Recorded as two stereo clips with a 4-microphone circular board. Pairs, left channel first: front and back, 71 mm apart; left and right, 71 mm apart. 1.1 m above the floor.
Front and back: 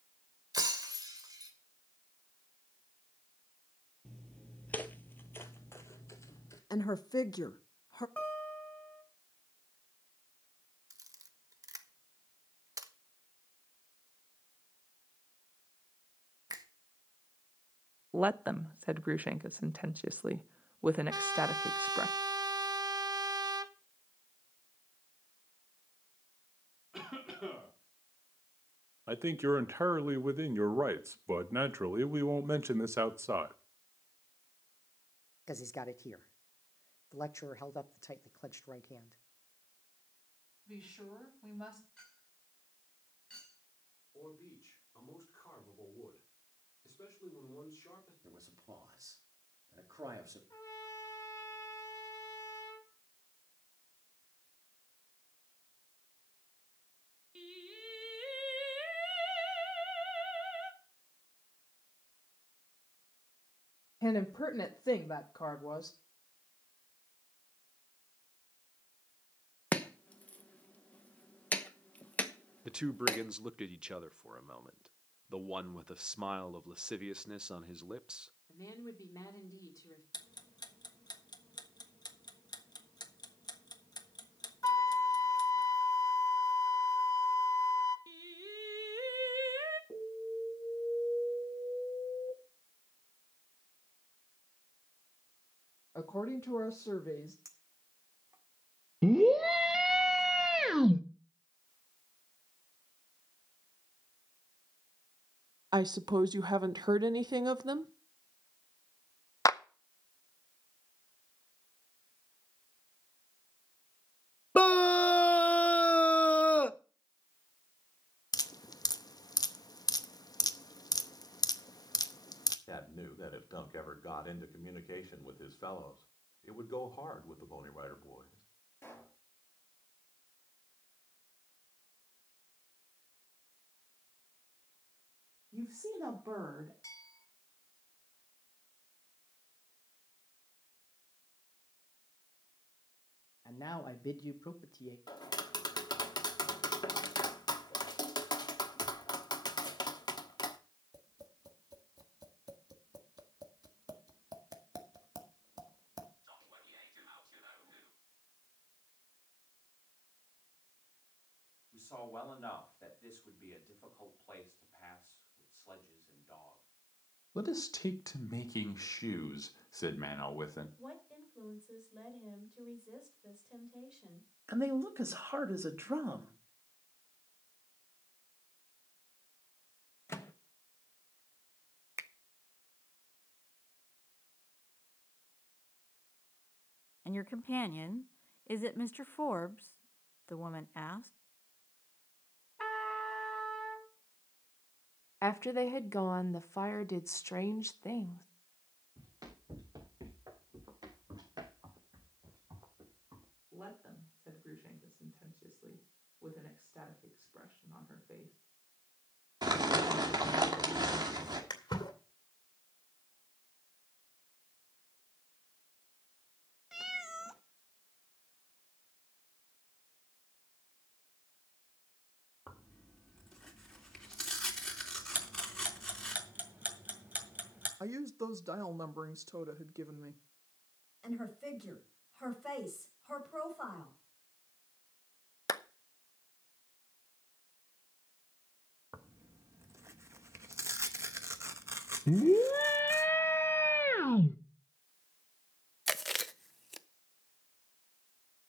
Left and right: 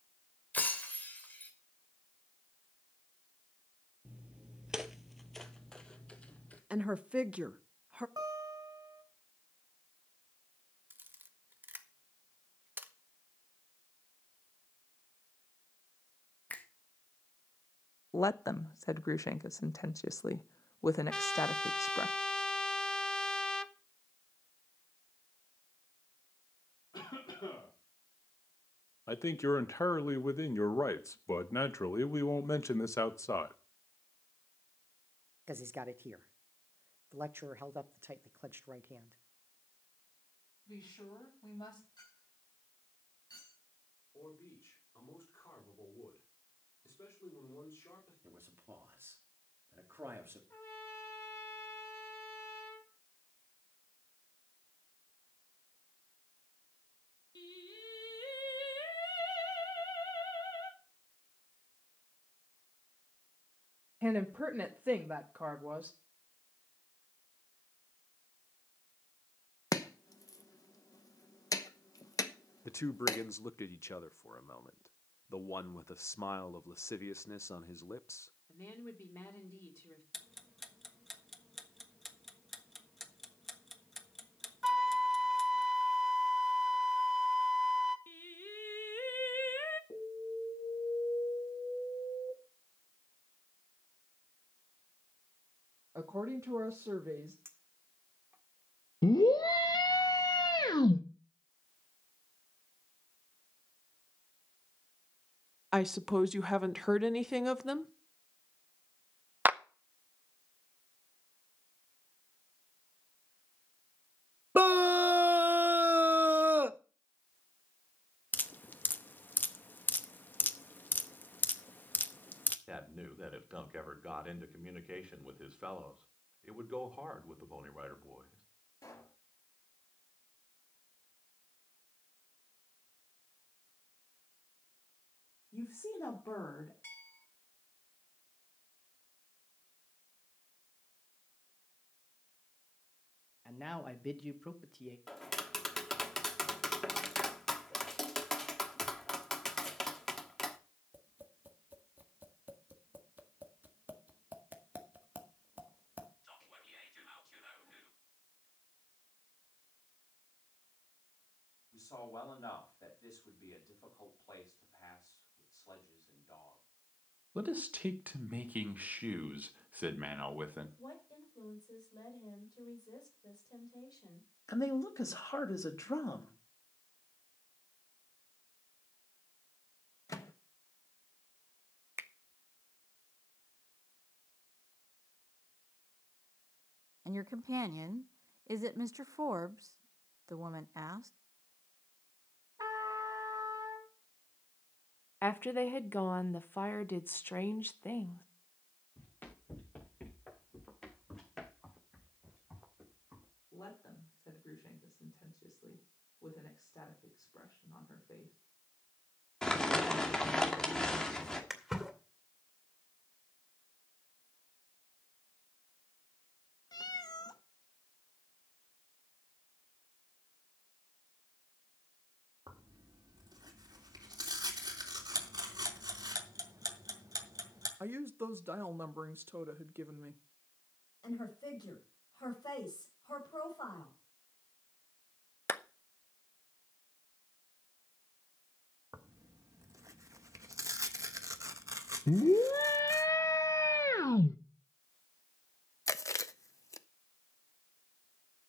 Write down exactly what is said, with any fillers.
And her figure, her... Let them, said Grushenka sententiously, with an ecstatic expression. I think you're entirely within your rights, but naturally we won't mention this outside. Because he's got it here. The lecturer held up the tightly clenched right hand. Be sure we must... Or beech, a most carvable wood. Especially when one's sharp... There was a pause, and a cry of surprise. An impertinent thing that card was. The two brigands looked at each other for a moment, the one with a smile of lasciviousness on his lips. The man would be mad indeed to refuse. According to our surveys, I suppose you haven't heard anything of them? Dad knew that if Dunk ever got into communication with his fellows, it would go hard with the Pony Rider boys. You've seen a bird. And now I bid you propitiate. We saw well enough that this would be a difficult place to pass with sledges and dogs. Let us take to making shoes, said Manawithan. What influences led him to resist this temptation? And they look as hard as a drum. And your companion, is it Mister Forbes? The woman asked. After they had gone, the fire did strange things. Let them, said Grushenka sententiously, with an ecstatic expression on her face. I used those dial numberings Toda had given me. And her figure, her face, her profile.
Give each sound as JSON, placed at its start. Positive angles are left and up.
{"t": 0.5, "sound": "breaking glass", "azimuth_deg": 155, "distance_m": 2.5}
{"t": 4.0, "sound": "footsteps", "azimuth_deg": -80, "distance_m": 1.1}
{"t": 6.7, "sound": "a woman speaking", "azimuth_deg": -20, "distance_m": 0.5}
{"t": 8.2, "sound": "a guitar", "azimuth_deg": -70, "distance_m": 3.0}
{"t": 10.9, "sound": "a camera shutter", "azimuth_deg": -150, "distance_m": 1.0}
{"t": 16.5, "sound": "a finger snap", "azimuth_deg": 155, "distance_m": 1.3}
{"t": 18.1, "sound": "a woman speaking", "azimuth_deg": 115, "distance_m": 0.5}
{"t": 21.1, "sound": "a trumpet", "azimuth_deg": 170, "distance_m": 0.8}
{"t": 26.9, "sound": "a cough", "azimuth_deg": 95, "distance_m": 3.0}
{"t": 29.1, "sound": "a man speaking", "azimuth_deg": 130, "distance_m": 0.9}
{"t": 35.5, "sound": "a man speaking", "azimuth_deg": -40, "distance_m": 0.7}
{"t": 40.7, "sound": "a woman speaking", "azimuth_deg": 100, "distance_m": 8.5}
{"t": 42.0, "sound": "a clink", "azimuth_deg": 75, "distance_m": 5.0}
{"t": 44.1, "sound": "a man speaking", "azimuth_deg": 55, "distance_m": 5.0}
{"t": 48.2, "sound": "a man speaking", "azimuth_deg": -145, "distance_m": 3.0}
{"t": 50.5, "sound": "a trumpet", "azimuth_deg": 45, "distance_m": 3.0}
{"t": 57.4, "sound": "singing", "azimuth_deg": 100, "distance_m": 1.6}
{"t": 64.0, "sound": "a woman speaking", "azimuth_deg": -25, "distance_m": 1.0}
{"t": 69.7, "sound": "chopping", "azimuth_deg": 65, "distance_m": 1.1}
{"t": 72.7, "sound": "a man speaking", "azimuth_deg": 105, "distance_m": 0.6}
{"t": 78.5, "sound": "a woman speaking", "azimuth_deg": 40, "distance_m": 2.5}
{"t": 80.1, "sound": "ticking", "azimuth_deg": 0, "distance_m": 1.4}
{"t": 84.6, "sound": "a flute", "azimuth_deg": -10, "distance_m": 0.9}
{"t": 88.1, "sound": "singing", "azimuth_deg": 150, "distance_m": 0.9}
{"t": 89.9, "sound": "an alarm", "azimuth_deg": 80, "distance_m": 7.5}
{"t": 96.0, "sound": "a woman speaking", "azimuth_deg": -50, "distance_m": 1.0}
{"t": 97.5, "sound": "a clink", "azimuth_deg": -145, "distance_m": 1.7}
{"t": 99.0, "sound": "a scream", "azimuth_deg": 95, "distance_m": 1.3}
{"t": 105.7, "sound": "a woman speaking", "azimuth_deg": -175, "distance_m": 0.5}
{"t": 109.5, "sound": "a clap", "azimuth_deg": -30, "distance_m": 0.6}
{"t": 114.5, "sound": "a scream", "azimuth_deg": -55, "distance_m": 0.5}
{"t": 118.3, "sound": "dripping", "azimuth_deg": 25, "distance_m": 0.8}
{"t": 122.7, "sound": "a man speaking", "azimuth_deg": -15, "distance_m": 2.0}
{"t": 128.8, "sound": "a pop", "azimuth_deg": 60, "distance_m": 5.0}
{"t": 135.5, "sound": "a woman speaking", "azimuth_deg": 130, "distance_m": 3.0}
{"t": 136.8, "sound": "a bell", "azimuth_deg": 35, "distance_m": 2.5}
{"t": 143.4, "sound": "a man speaking", "azimuth_deg": 0, "distance_m": 1.3}
{"t": 145.1, "sound": "tapping", "azimuth_deg": 5, "distance_m": 1.2}
{"t": 150.9, "sound": "tapping", "azimuth_deg": -155, "distance_m": 1.7}
{"t": 156.2, "sound": "whispering", "azimuth_deg": 180, "distance_m": 2.5}
{"t": 161.7, "sound": "a man speaking", "azimuth_deg": 65, "distance_m": 7.0}
{"t": 167.3, "sound": "a man speaking", "azimuth_deg": -25, "distance_m": 1.4}
{"t": 170.8, "sound": "a woman speaking", "azimuth_deg": 100, "distance_m": 5.0}
{"t": 174.5, "sound": "a woman speaking", "azimuth_deg": 130, "distance_m": 2.0}
{"t": 180.1, "sound": "a microwave", "azimuth_deg": 50, "distance_m": 1.1}
{"t": 182.0, "sound": "a finger snap", "azimuth_deg": -140, "distance_m": 0.6}
{"t": 187.1, "sound": "a woman speaking", "azimuth_deg": -60, "distance_m": 0.5}
{"t": 192.6, "sound": "a trumpet", "azimuth_deg": -80, "distance_m": 1.7}
{"t": 195.2, "sound": "a woman speaking", "azimuth_deg": 35, "distance_m": 0.9}
{"t": 199.0, "sound": "running footsteps", "azimuth_deg": 150, "distance_m": 4.0}
{"t": 203.5, "sound": "a woman speaking", "azimuth_deg": 115, "distance_m": 3.5}
{"t": 209.4, "sound": "crumpling", "azimuth_deg": 170, "distance_m": 2.5}
{"t": 211.5, "sound": "a splash", "azimuth_deg": -5, "distance_m": 2.0}
{"t": 216.7, "sound": "a cat meowing", "azimuth_deg": 95, "distance_m": 0.7}
{"t": 222.5, "sound": "tearing paper", "azimuth_deg": -85, "distance_m": 3.5}
{"t": 225.2, "sound": "ticking", "azimuth_deg": -115, "distance_m": 2.0}
{"t": 227.8, "sound": "a woman speaking", "azimuth_deg": -145, "distance_m": 0.7}
{"t": 231.0, "sound": "a woman speaking", "azimuth_deg": 90, "distance_m": 5.5}
{"t": 235.5, "sound": "a clap", "azimuth_deg": 35, "distance_m": 0.7}
{"t": 238.9, "sound": "tearing paper", "azimuth_deg": -130, "distance_m": 1.0}
{"t": 242.1, "sound": "a scream", "azimuth_deg": 55, "distance_m": 0.8}
{"t": 245.9, "sound": "chewing", "azimuth_deg": 85, "distance_m": 0.5}